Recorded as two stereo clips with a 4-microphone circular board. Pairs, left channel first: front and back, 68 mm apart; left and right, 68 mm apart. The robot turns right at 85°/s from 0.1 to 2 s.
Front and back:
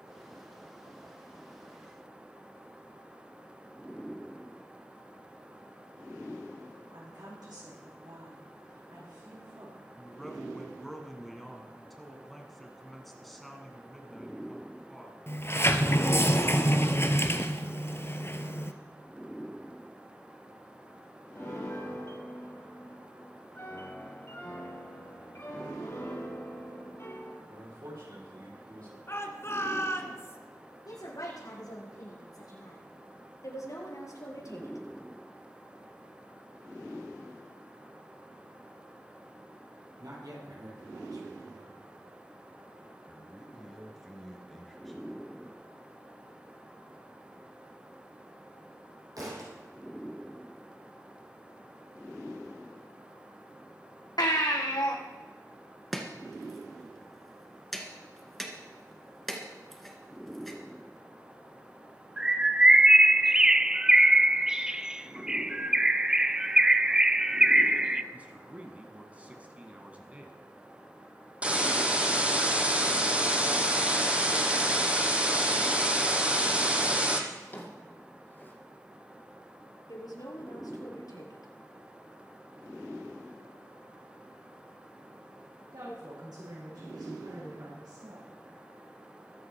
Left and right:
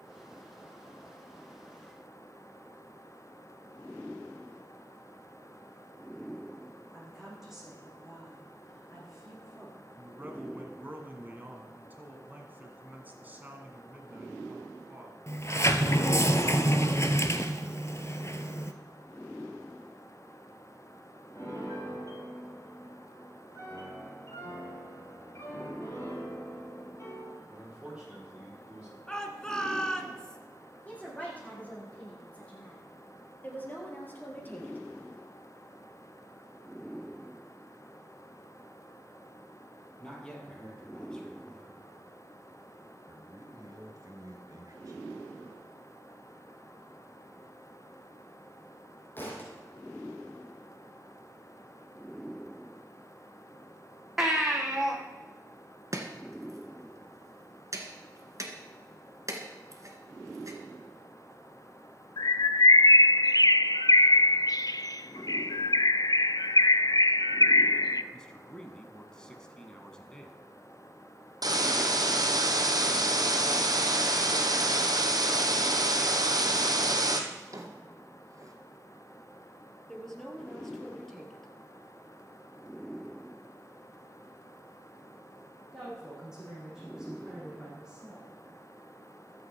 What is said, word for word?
I've come to say goodbye. I'm fearful. You revel went whirlingly on, until at length there commenced the sounding of midnight upon the clock. There was no one else to undertake it. Not yet, I heard the answer. Real human interest. Considering that she was entirely by herself.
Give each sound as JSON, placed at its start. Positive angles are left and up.
{"t": 6.9, "sound": "a woman speaking", "azimuth_deg": -175, "distance_m": 7.5}
{"t": 9.9, "sound": "a man speaking", "azimuth_deg": -85, "distance_m": 1.8}
{"t": 15.3, "sound": "a sliding door", "azimuth_deg": 50, "distance_m": 1.0}
{"t": 21.4, "sound": "a piano", "azimuth_deg": 50, "distance_m": 3.0}
{"t": 27.5, "sound": "a man speaking", "azimuth_deg": -160, "distance_m": 6.5}
{"t": 29.1, "sound": "a shout", "azimuth_deg": 15, "distance_m": 2.0}
{"t": 30.9, "sound": "a woman speaking", "azimuth_deg": 20, "distance_m": 7.0}
{"t": 33.4, "sound": "a woman speaking", "azimuth_deg": 30, "distance_m": 3.5}
{"t": 40.0, "sound": "a man speaking", "azimuth_deg": 165, "distance_m": 4.5}
{"t": 43.1, "sound": "a man speaking", "azimuth_deg": -90, "distance_m": 3.0}
{"t": 49.2, "sound": "a thud", "azimuth_deg": 150, "distance_m": 4.0}
{"t": 54.2, "sound": "a baby crying", "azimuth_deg": -5, "distance_m": 3.0}
{"t": 55.9, "sound": "chopping", "azimuth_deg": -90, "distance_m": 2.0}
{"t": 62.2, "sound": "a bird", "azimuth_deg": 100, "distance_m": 0.5}
{"t": 68.1, "sound": "a man speaking", "azimuth_deg": 155, "distance_m": 1.5}
{"t": 71.4, "sound": "a hiss", "azimuth_deg": -110, "distance_m": 1.8}
{"t": 77.3, "sound": "a drawer", "azimuth_deg": -60, "distance_m": 1.9}
{"t": 79.9, "sound": "a woman speaking", "azimuth_deg": 5, "distance_m": 3.0}
{"t": 85.7, "sound": "a woman speaking", "azimuth_deg": -170, "distance_m": 7.0}